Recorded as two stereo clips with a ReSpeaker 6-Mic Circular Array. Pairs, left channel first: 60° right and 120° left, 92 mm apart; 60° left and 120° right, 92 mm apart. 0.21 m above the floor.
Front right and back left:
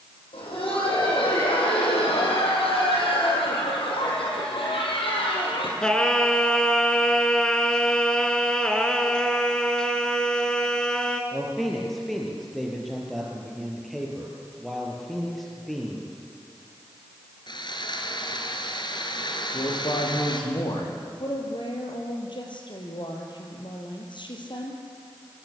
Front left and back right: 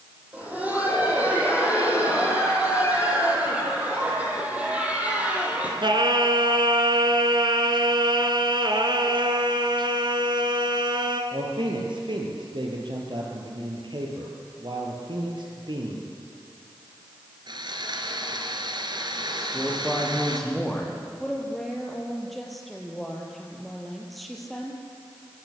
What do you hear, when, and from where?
0.3 s laughter: 50° right, 10 m; by 5.7 s 45° right, 7 m
5.8 s singing: 140° right, 1.9 m
11.3 s a man speaking: 150° right, 6 m
17.5 s sawing: 90° right, 2.5 m
19.4 s a man speaking: 25° right, 7 m
21.2 s a woman speaking: 30° right, 5.5 m